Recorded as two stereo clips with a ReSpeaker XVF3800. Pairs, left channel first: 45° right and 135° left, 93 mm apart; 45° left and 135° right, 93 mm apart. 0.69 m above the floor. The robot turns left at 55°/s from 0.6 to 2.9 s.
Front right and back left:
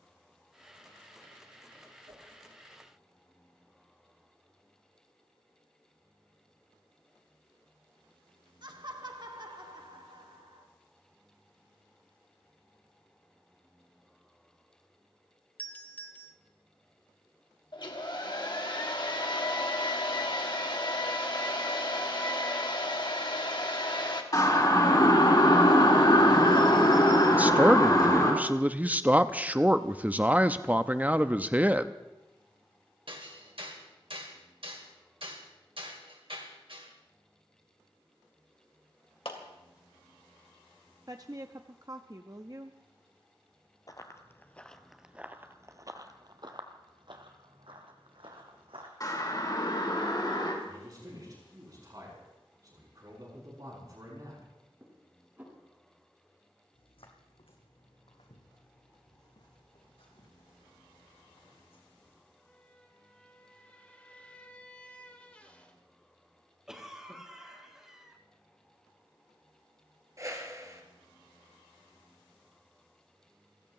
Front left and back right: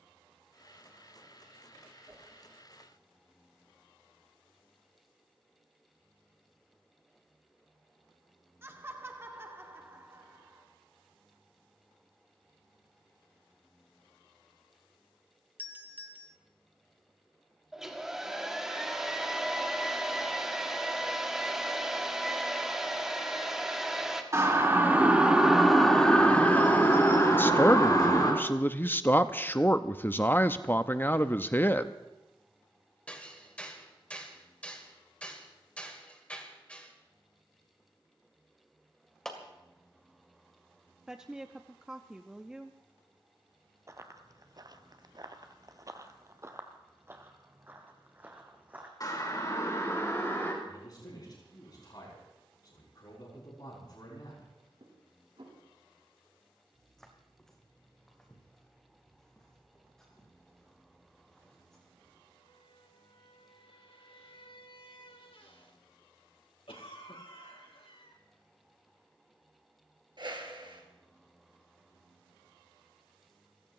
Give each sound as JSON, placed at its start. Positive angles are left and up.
{"t": 2.1, "sound": "a whoosh", "azimuth_deg": 160, "distance_m": 5.5}
{"t": 8.6, "sound": "laughter", "azimuth_deg": 165, "distance_m": 1.7}
{"t": 15.6, "sound": "a doorbell", "azimuth_deg": -90, "distance_m": 1.3}
{"t": 17.7, "sound": "a hair dryer", "azimuth_deg": -50, "distance_m": 1.6}
{"t": 24.3, "sound": "a siren", "azimuth_deg": -85, "distance_m": 3.0}
{"t": 27.3, "sound": "a man speaking", "azimuth_deg": 85, "distance_m": 0.5}
{"t": 33.1, "sound": "hammering", "azimuth_deg": 120, "distance_m": 2.0}
{"t": 39.2, "sound": "a clap", "azimuth_deg": -40, "distance_m": 2.5}
{"t": 41.1, "sound": "a woman speaking", "azimuth_deg": 145, "distance_m": 0.7}
{"t": 43.9, "sound": "running footsteps", "azimuth_deg": -85, "distance_m": 1.1}
{"t": 49.0, "sound": "a siren", "azimuth_deg": 0, "distance_m": 3.0}
{"t": 50.6, "sound": "a man speaking", "azimuth_deg": 90, "distance_m": 5.5}
{"t": 54.8, "sound": "dishes clattering", "azimuth_deg": -155, "distance_m": 4.5}
{"t": 56.7, "sound": "footsteps", "azimuth_deg": -40, "distance_m": 2.0}
{"t": 62.4, "sound": "a squeak", "azimuth_deg": 30, "distance_m": 2.0}
{"t": 66.7, "sound": "a cough", "azimuth_deg": 50, "distance_m": 3.0}
{"t": 70.2, "sound": "a whoosh", "azimuth_deg": -170, "distance_m": 2.5}